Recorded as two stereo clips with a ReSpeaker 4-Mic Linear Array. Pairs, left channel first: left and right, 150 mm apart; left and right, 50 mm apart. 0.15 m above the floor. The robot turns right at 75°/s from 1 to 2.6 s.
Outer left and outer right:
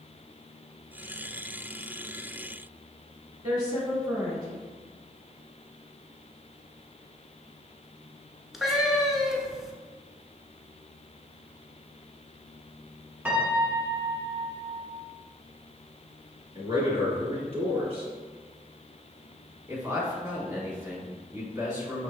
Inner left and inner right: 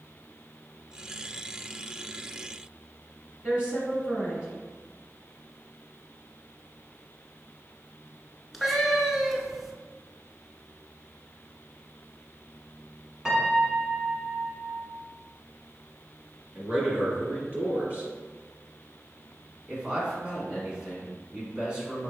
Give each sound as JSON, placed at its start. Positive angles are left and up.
{"t": 3.4, "sound": "a woman speaking", "side_deg": -30, "distance_m": 1.7}
{"t": 8.5, "sound": "a cat meowing", "side_deg": 0, "distance_m": 0.6}
{"t": 13.2, "sound": "a piano", "side_deg": -15, "distance_m": 1.1}
{"t": 16.6, "sound": "a man speaking", "side_deg": -40, "distance_m": 1.9}
{"t": 19.7, "sound": "a man speaking", "side_deg": -20, "distance_m": 1.1}